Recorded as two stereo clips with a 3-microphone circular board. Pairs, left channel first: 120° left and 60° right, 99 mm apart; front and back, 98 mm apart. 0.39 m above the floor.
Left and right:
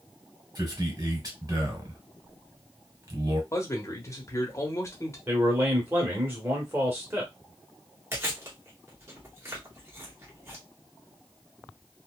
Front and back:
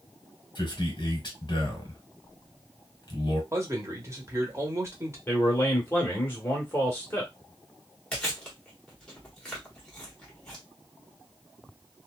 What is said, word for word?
fifty-eight down. Lord Husbandry disappeared almost entirely. They were Lane Fleming's one false step.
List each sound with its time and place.
0.6 s a man speaking: 25° right, 1.3 m
3.5 s a man speaking: 150° left, 1.0 m
5.3 s a man speaking: 35° right, 1.2 m
8.1 s chewing: 70° right, 1.2 m